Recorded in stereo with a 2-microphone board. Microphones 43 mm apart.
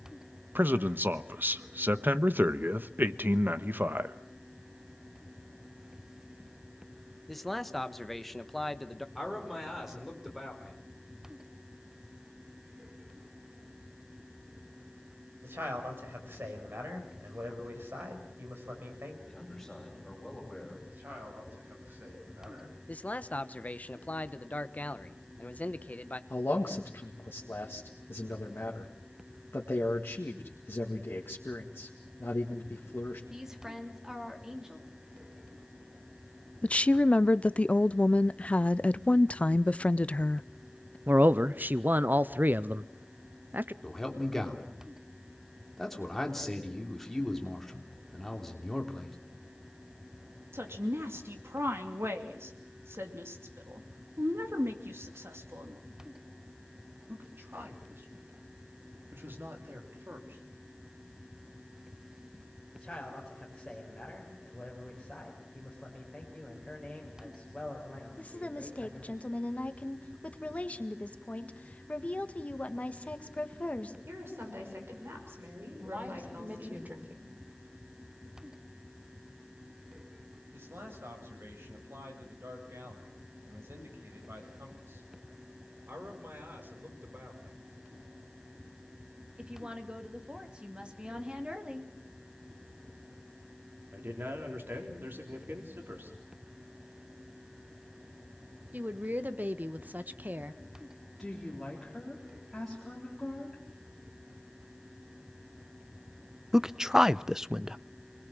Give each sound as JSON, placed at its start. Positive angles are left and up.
{"t": 0.6, "sound": "a man speaking", "side_deg": -50, "distance_m": 1.0}
{"t": 7.3, "sound": "a man speaking", "side_deg": 5, "distance_m": 1.1}
{"t": 9.2, "sound": "a man speaking", "side_deg": -5, "distance_m": 5.0}
{"t": 15.4, "sound": "a man speaking", "side_deg": -65, "distance_m": 6.0}
{"t": 19.2, "sound": "a man speaking", "side_deg": 5, "distance_m": 8.5}
{"t": 20.9, "sound": "a man speaking", "side_deg": -50, "distance_m": 9.0}
{"t": 22.9, "sound": "a man speaking", "side_deg": 35, "distance_m": 1.1}
{"t": 26.3, "sound": "a man speaking", "side_deg": 60, "distance_m": 1.9}
{"t": 33.3, "sound": "a woman speaking", "side_deg": -10, "distance_m": 2.5}
{"t": 36.6, "sound": "a woman speaking", "side_deg": 30, "distance_m": 0.5}
{"t": 41.1, "sound": "a man speaking", "side_deg": -50, "distance_m": 0.5}
{"t": 43.8, "sound": "a man speaking", "side_deg": 5, "distance_m": 3.0}
{"t": 50.5, "sound": "a woman speaking", "side_deg": -85, "distance_m": 2.5}
{"t": 57.1, "sound": "a man speaking", "side_deg": -60, "distance_m": 3.5}
{"t": 62.7, "sound": "a man speaking", "side_deg": 5, "distance_m": 5.0}
{"t": 68.2, "sound": "a woman speaking", "side_deg": 35, "distance_m": 1.7}
{"t": 74.1, "sound": "a woman speaking", "side_deg": -75, "distance_m": 6.0}
{"t": 75.8, "sound": "a woman speaking", "side_deg": -40, "distance_m": 4.0}
{"t": 80.5, "sound": "a man speaking", "side_deg": -85, "distance_m": 6.0}
{"t": 85.9, "sound": "a man speaking", "side_deg": -55, "distance_m": 6.5}
{"t": 89.4, "sound": "a woman speaking", "side_deg": -25, "distance_m": 2.0}
{"t": 93.9, "sound": "a man speaking", "side_deg": -60, "distance_m": 3.5}
{"t": 98.7, "sound": "a woman speaking", "side_deg": -45, "distance_m": 1.1}
{"t": 101.2, "sound": "a woman speaking", "side_deg": 5, "distance_m": 4.0}
{"t": 106.5, "sound": "a man speaking", "side_deg": -10, "distance_m": 0.5}